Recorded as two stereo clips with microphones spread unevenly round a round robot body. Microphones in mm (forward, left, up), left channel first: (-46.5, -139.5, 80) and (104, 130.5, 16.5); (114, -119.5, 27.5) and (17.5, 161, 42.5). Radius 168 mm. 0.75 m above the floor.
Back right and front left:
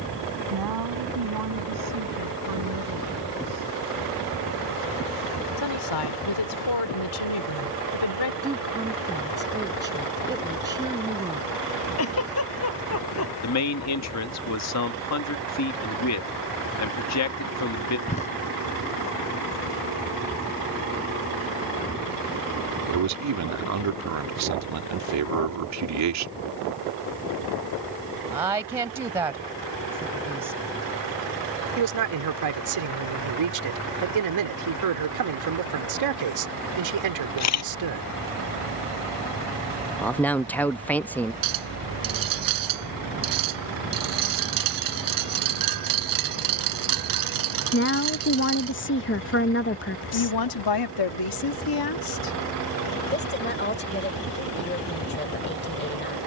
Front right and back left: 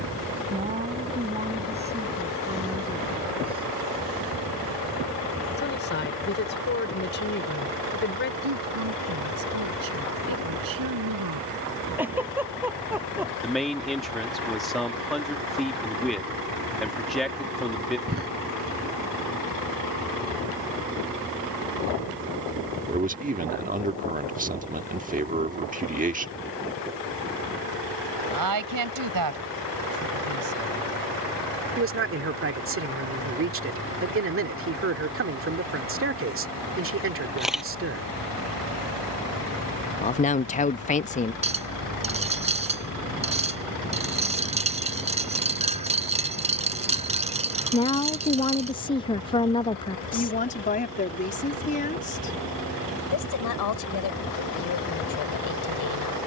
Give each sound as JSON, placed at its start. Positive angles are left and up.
{"t": 0.5, "sound": "a woman speaking", "azimuth_deg": 45}
{"t": 5.6, "sound": "a woman speaking", "azimuth_deg": -130}
{"t": 8.4, "sound": "a woman speaking", "azimuth_deg": 140}
{"t": 12.0, "sound": "a giggle", "azimuth_deg": -165}
{"t": 13.4, "sound": "a man speaking", "azimuth_deg": -160}
{"t": 18.1, "sound": "a door slam", "azimuth_deg": 175}
{"t": 22.9, "sound": "a man speaking", "azimuth_deg": 45}
{"t": 28.3, "sound": "a woman speaking", "azimuth_deg": 140}
{"t": 31.8, "sound": "a man speaking", "azimuth_deg": 65}
{"t": 37.4, "sound": "a camera shutter", "azimuth_deg": -160}
{"t": 40.0, "sound": "a man speaking", "azimuth_deg": -20}
{"t": 41.4, "sound": "a clink", "azimuth_deg": 40}
{"t": 47.7, "sound": "a woman speaking", "azimuth_deg": -105}
{"t": 50.1, "sound": "a woman speaking", "azimuth_deg": -135}
{"t": 53.1, "sound": "a woman speaking", "azimuth_deg": -60}